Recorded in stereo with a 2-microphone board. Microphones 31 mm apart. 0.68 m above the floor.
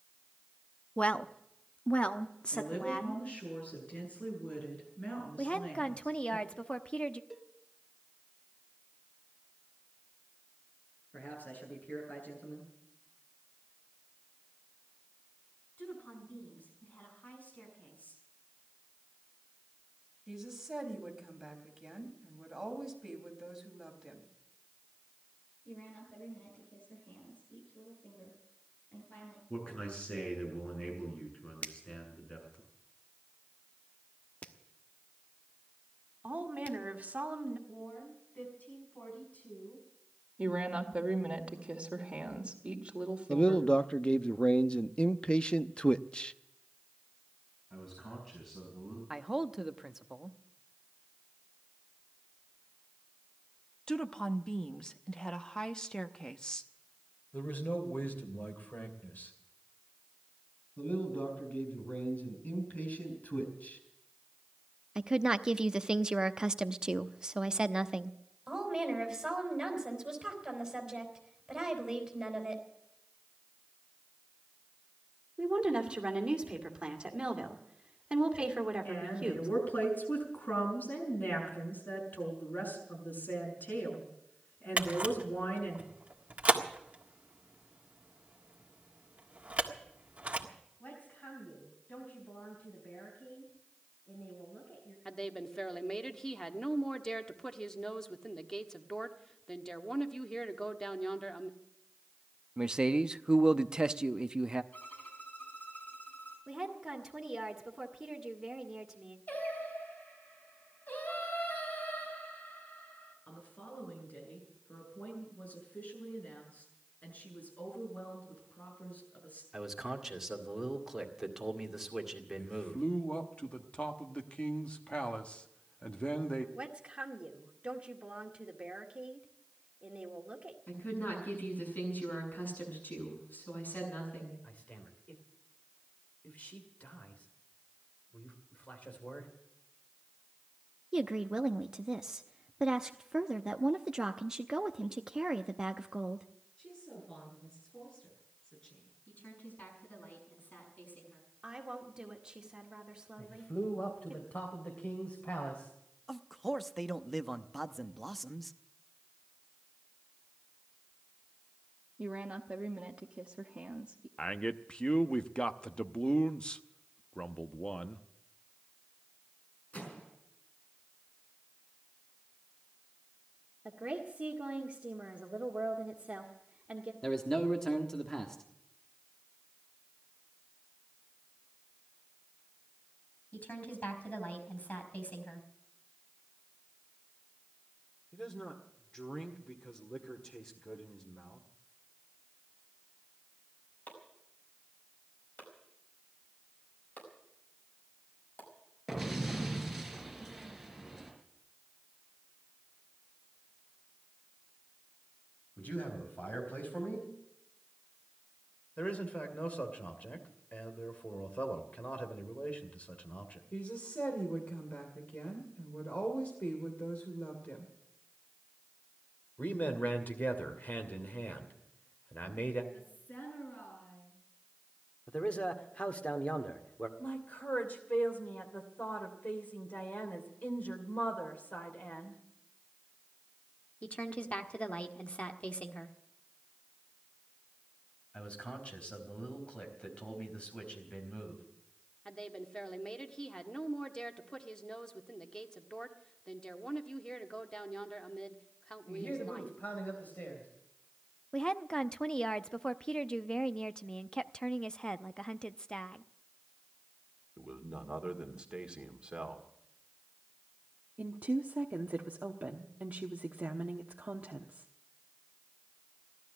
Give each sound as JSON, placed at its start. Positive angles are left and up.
{"t": 1.0, "sound": "a woman speaking", "side_deg": 40, "distance_m": 0.6}
{"t": 2.5, "sound": "a woman speaking", "side_deg": 50, "distance_m": 9.5}
{"t": 5.4, "sound": "a woman speaking", "side_deg": 35, "distance_m": 0.9}
{"t": 7.3, "sound": "a cowbell", "side_deg": -5, "distance_m": 1.1}
{"t": 11.1, "sound": "a man speaking", "side_deg": 75, "distance_m": 8.0}
{"t": 15.8, "sound": "a woman speaking", "side_deg": 65, "distance_m": 7.0}
{"t": 20.3, "sound": "a woman speaking", "side_deg": -10, "distance_m": 3.5}
{"t": 25.6, "sound": "a woman speaking", "side_deg": 55, "distance_m": 10.0}
{"t": 29.5, "sound": "a man speaking", "side_deg": 35, "distance_m": 7.0}
{"t": 31.6, "sound": "a finger snap", "side_deg": 55, "distance_m": 1.1}
{"t": 36.2, "sound": "a woman speaking", "side_deg": -60, "distance_m": 2.0}
{"t": 37.7, "sound": "a woman speaking", "side_deg": 55, "distance_m": 7.0}
{"t": 40.4, "sound": "a woman speaking", "side_deg": -40, "distance_m": 2.0}
{"t": 43.3, "sound": "a man speaking", "side_deg": 35, "distance_m": 0.5}
{"t": 47.7, "sound": "a man speaking", "side_deg": 10, "distance_m": 4.5}
{"t": 49.1, "sound": "a man speaking", "side_deg": -10, "distance_m": 0.8}
{"t": 53.9, "sound": "a woman speaking", "side_deg": 25, "distance_m": 0.8}
{"t": 57.3, "sound": "a man speaking", "side_deg": 70, "distance_m": 3.0}
{"t": 60.8, "sound": "a man speaking", "side_deg": 55, "distance_m": 4.0}
{"t": 65.0, "sound": "a woman speaking", "side_deg": -25, "distance_m": 0.7}
{"t": 68.5, "sound": "a woman speaking", "side_deg": -15, "distance_m": 4.5}
{"t": 75.4, "sound": "a woman speaking", "side_deg": -35, "distance_m": 2.5}
{"t": 78.8, "sound": "a woman speaking", "side_deg": 85, "distance_m": 6.5}
{"t": 84.8, "sound": "a camera shutter", "side_deg": -45, "distance_m": 1.6}
{"t": 90.8, "sound": "a woman speaking", "side_deg": 80, "distance_m": 4.5}
{"t": 95.0, "sound": "a woman speaking", "side_deg": 20, "distance_m": 1.3}
{"t": 102.6, "sound": "a man speaking", "side_deg": -25, "distance_m": 0.6}
{"t": 104.7, "sound": "a violin", "side_deg": 65, "distance_m": 5.0}
{"t": 106.5, "sound": "a woman speaking", "side_deg": -10, "distance_m": 1.9}
{"t": 109.3, "sound": "singing", "side_deg": 85, "distance_m": 3.5}
{"t": 113.3, "sound": "a woman speaking", "side_deg": 60, "distance_m": 7.0}
{"t": 119.5, "sound": "a man speaking", "side_deg": -10, "distance_m": 2.0}
{"t": 122.4, "sound": "a man speaking", "side_deg": 40, "distance_m": 1.5}
{"t": 126.5, "sound": "a woman speaking", "side_deg": -40, "distance_m": 1.9}
{"t": 130.7, "sound": "a woman speaking", "side_deg": 85, "distance_m": 8.0}
{"t": 134.4, "sound": "a man speaking", "side_deg": 55, "distance_m": 3.5}
{"t": 140.9, "sound": "a woman speaking", "side_deg": -20, "distance_m": 0.6}
{"t": 146.6, "sound": "a woman speaking", "side_deg": 25, "distance_m": 9.0}
{"t": 149.1, "sound": "a woman speaking", "side_deg": 80, "distance_m": 6.0}
{"t": 151.4, "sound": "a woman speaking", "side_deg": -30, "distance_m": 2.0}
{"t": 153.2, "sound": "a man speaking", "side_deg": 75, "distance_m": 2.5}
{"t": 156.1, "sound": "a man speaking", "side_deg": 5, "distance_m": 0.7}
{"t": 162.0, "sound": "a woman speaking", "side_deg": -40, "distance_m": 0.9}
{"t": 164.2, "sound": "a man speaking", "side_deg": 30, "distance_m": 0.7}
{"t": 169.7, "sound": "a microwave", "side_deg": 50, "distance_m": 5.5}
{"t": 173.7, "sound": "a woman speaking", "side_deg": -40, "distance_m": 1.6}
{"t": 177.0, "sound": "a man speaking", "side_deg": 15, "distance_m": 1.3}
{"t": 183.3, "sound": "a woman speaking", "side_deg": 55, "distance_m": 4.0}
{"t": 188.1, "sound": "a man speaking", "side_deg": 35, "distance_m": 1.5}
{"t": 193.9, "sound": "chopping", "side_deg": 75, "distance_m": 4.5}
{"t": 198.9, "sound": "an explosion", "side_deg": 0, "distance_m": 4.5}
{"t": 205.6, "sound": "a man speaking", "side_deg": 65, "distance_m": 4.5}
{"t": 208.8, "sound": "a man speaking", "side_deg": 50, "distance_m": 2.0}
{"t": 213.5, "sound": "a woman speaking", "side_deg": 55, "distance_m": 2.5}
{"t": 219.4, "sound": "a man speaking", "side_deg": 75, "distance_m": 2.0}
{"t": 222.7, "sound": "a woman speaking", "side_deg": 85, "distance_m": 10.0}
{"t": 225.1, "sound": "a man speaking", "side_deg": 45, "distance_m": 1.5}
{"t": 227.0, "sound": "a woman speaking", "side_deg": 70, "distance_m": 3.0}
{"t": 233.8, "sound": "a woman speaking", "side_deg": 45, "distance_m": 1.4}
{"t": 238.1, "sound": "a man speaking", "side_deg": 40, "distance_m": 4.0}
{"t": 242.1, "sound": "a woman speaking", "side_deg": 25, "distance_m": 1.4}
{"t": 248.9, "sound": "a man speaking", "side_deg": 65, "distance_m": 3.0}
{"t": 251.3, "sound": "a woman speaking", "side_deg": 25, "distance_m": 0.5}
{"t": 257.4, "sound": "a man speaking", "side_deg": -30, "distance_m": 1.8}
{"t": 261.0, "sound": "a woman speaking", "side_deg": -55, "distance_m": 1.0}